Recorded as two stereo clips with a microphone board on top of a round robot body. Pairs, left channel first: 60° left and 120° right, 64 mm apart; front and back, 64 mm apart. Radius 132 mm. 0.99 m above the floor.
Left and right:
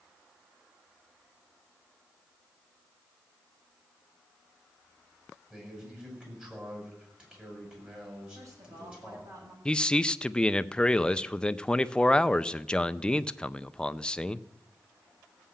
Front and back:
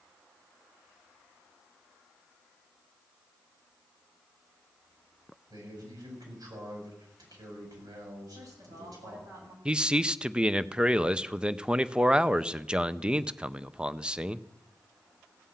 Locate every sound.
5.5 s a man speaking: 165° left, 6 m
8.3 s a woman speaking: 160° right, 5 m
9.7 s a man speaking: 120° left, 0.6 m